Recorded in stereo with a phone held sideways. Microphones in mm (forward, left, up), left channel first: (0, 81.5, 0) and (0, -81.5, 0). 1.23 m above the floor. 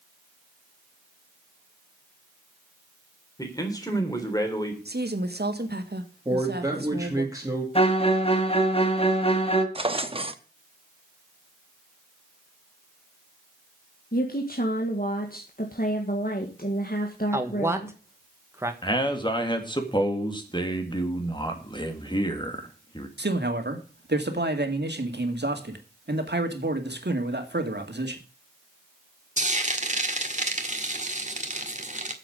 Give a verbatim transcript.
The instrument was readily seasoned with salt and pepper. Or that which makes no... Yuki-chan watched the play of the light in the half-dark room. A what? Correct. As I had supposed, they do not live here. Soon, however, their supply of ammunition became exhausted, and the pirates boarded the schooner without further opposition.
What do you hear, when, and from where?
3.4 s a man speaking: 20° left (ahead or behind), 3.5 m
4.8 s a woman speaking: 70° right (ahead or behind), 1.9 m
6.2 s a man speaking: 20° right (ahead or behind), 3 m
7.8 s a violin: 35° left (ahead or behind), 1.6 m
9.8 s a drawer: 35° right (ahead or behind), 0.8 m
14.1 s a woman speaking: 60° left (ahead or behind), 1.6 m
17.3 s a man speaking: 15° right (ahead or behind), 1.6 m
18.8 s a man speaking: 25° left (ahead or behind), 2 m
23.2 s a man speaking: 90° right, 2 m
29.4 s frying: 45° right (ahead or behind), 1.5 m